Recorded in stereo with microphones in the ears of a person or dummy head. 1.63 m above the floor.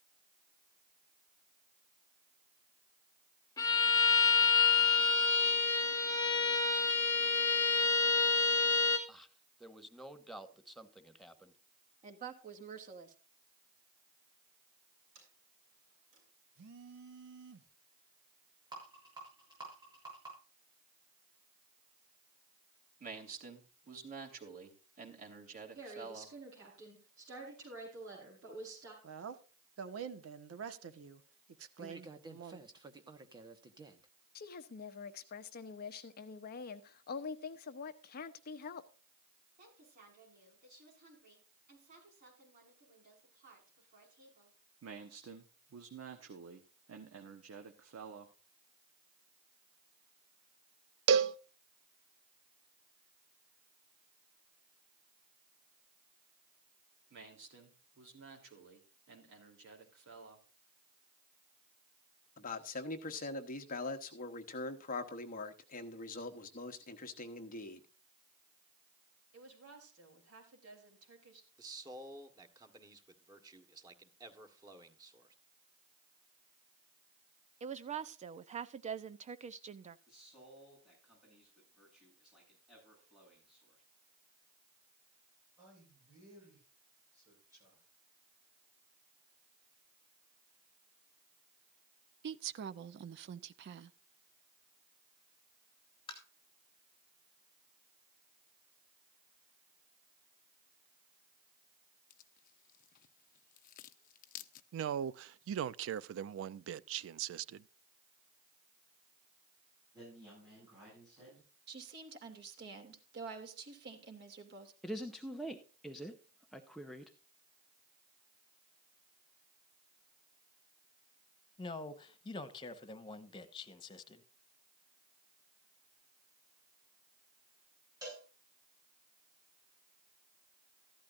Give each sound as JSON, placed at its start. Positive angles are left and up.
{"t": 3.6, "sound": "a violin", "side_deg": 20, "distance_m": 2.0}
{"t": 9.1, "sound": "a man speaking", "side_deg": 5, "distance_m": 1.4}
{"t": 12.0, "sound": "a woman speaking", "side_deg": -45, "distance_m": 2.0}
{"t": 15.2, "sound": "a sliding door", "side_deg": -70, "distance_m": 8.0}
{"t": 16.6, "sound": "a phone buzzing", "side_deg": -60, "distance_m": 1.1}
{"t": 18.7, "sound": "a rattle", "side_deg": -25, "distance_m": 6.5}
{"t": 23.0, "sound": "a man speaking", "side_deg": -45, "distance_m": 3.0}
{"t": 25.8, "sound": "a woman speaking", "side_deg": -70, "distance_m": 5.0}
{"t": 29.0, "sound": "a woman speaking", "side_deg": -80, "distance_m": 1.3}
{"t": 31.8, "sound": "a man speaking", "side_deg": -20, "distance_m": 1.4}
{"t": 34.4, "sound": "a woman speaking", "side_deg": 55, "distance_m": 0.9}
{"t": 39.6, "sound": "a woman speaking", "side_deg": -50, "distance_m": 5.5}
{"t": 44.8, "sound": "a man speaking", "side_deg": -85, "distance_m": 1.2}
{"t": 51.1, "sound": "a cowbell", "side_deg": -80, "distance_m": 0.6}
{"t": 57.1, "sound": "a man speaking", "side_deg": -70, "distance_m": 3.5}
{"t": 62.4, "sound": "a man speaking", "side_deg": 50, "distance_m": 1.2}
{"t": 69.3, "sound": "a woman speaking", "side_deg": -85, "distance_m": 3.5}
{"t": 71.6, "sound": "a man speaking", "side_deg": -20, "distance_m": 1.5}
{"t": 77.6, "sound": "a woman speaking", "side_deg": -35, "distance_m": 0.6}
{"t": 80.1, "sound": "a man speaking", "side_deg": 0, "distance_m": 9.5}
{"t": 85.6, "sound": "a man speaking", "side_deg": -10, "distance_m": 8.5}
{"t": 92.2, "sound": "a woman speaking", "side_deg": -60, "distance_m": 0.7}
{"t": 96.1, "sound": "tapping", "side_deg": 30, "distance_m": 3.5}
{"t": 102.1, "sound": "tearing paper", "side_deg": 45, "distance_m": 0.7}
{"t": 104.7, "sound": "a man speaking", "side_deg": -75, "distance_m": 0.6}
{"t": 109.9, "sound": "a man speaking", "side_deg": -20, "distance_m": 9.0}
{"t": 111.7, "sound": "a woman speaking", "side_deg": -60, "distance_m": 2.5}
{"t": 114.8, "sound": "a woman speaking", "side_deg": 5, "distance_m": 0.8}
{"t": 121.6, "sound": "a man speaking", "side_deg": 30, "distance_m": 1.1}
{"t": 128.0, "sound": "a cowbell", "side_deg": -20, "distance_m": 6.5}